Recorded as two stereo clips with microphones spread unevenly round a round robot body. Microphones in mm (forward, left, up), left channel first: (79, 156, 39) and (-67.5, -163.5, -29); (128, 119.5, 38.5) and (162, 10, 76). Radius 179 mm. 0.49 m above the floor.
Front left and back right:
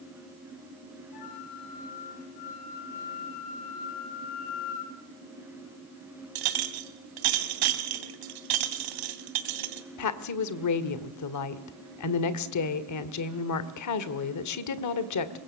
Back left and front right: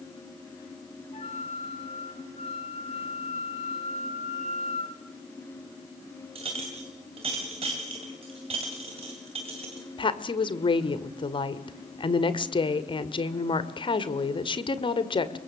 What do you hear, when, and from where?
1.1 s a flute: 95° left, 6.5 m
6.3 s a clink: 135° right, 2.5 m
10.0 s a woman speaking: 110° left, 1.8 m